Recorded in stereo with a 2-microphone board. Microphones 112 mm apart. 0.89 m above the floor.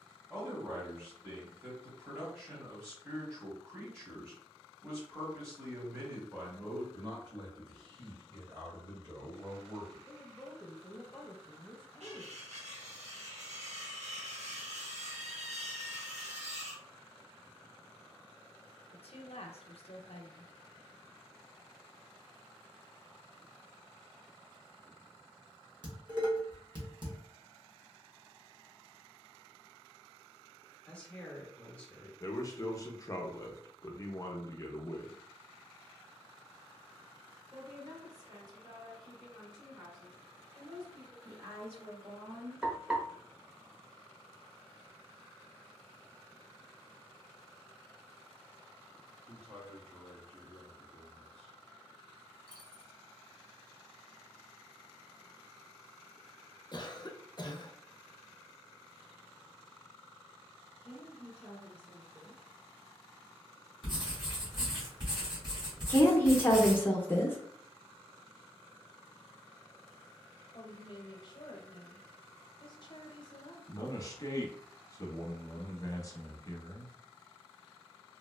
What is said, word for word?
Other writers think that the production of spiritual creatures was purposely omitted by Moses, not to let the heat get out of the dough while working. The two last were still fighting. That's Herod, Herod. There was still some trouble left, but he wanted to get away. There'll be enough expense without our keeping on two houses, and those people whose eyes were gone. Too tired to write geographical notes. Can he tell himself this? Oh, he may make sure of him. His charity's enough. Don't escape, said one woman, advancing and hearing.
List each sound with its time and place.
0.3 s a man speaking: 15° right (ahead or behind), 1.2 m
6.9 s a man speaking: 40° right (ahead or behind), 1.7 m
10.1 s a woman speaking: 5° left (ahead or behind), 0.7 m
12.0 s cutlery clinking: 90° right, 0.8 m
18.9 s a woman speaking: 60° left (ahead or behind), 0.6 m
25.8 s dishes clattering: 45° right (ahead or behind), 1.0 m
30.9 s a man speaking: 10° left (ahead or behind), 1.0 m
32.2 s a man speaking: 30° left (ahead or behind), 0.5 m
37.5 s a woman speaking: 40° right (ahead or behind), 1.5 m
41.2 s a woman speaking: 60° right (ahead or behind), 1.6 m
42.6 s frying: 10° right (ahead or behind), 0.8 m
49.3 s a man speaking: 65° right (ahead or behind), 1.3 m
52.5 s a dropped coin: 35° right (ahead or behind), 1.1 m
56.7 s a cough: 40° left (ahead or behind), 0.6 m
60.8 s a woman speaking: 10° right (ahead or behind), 1.4 m
63.8 s writing: 45° right (ahead or behind), 1.7 m
65.9 s a woman speaking: 20° left (ahead or behind), 0.6 m
70.5 s a woman speaking: 45° left (ahead or behind), 0.8 m
73.7 s a man speaking: 30° left (ahead or behind), 0.7 m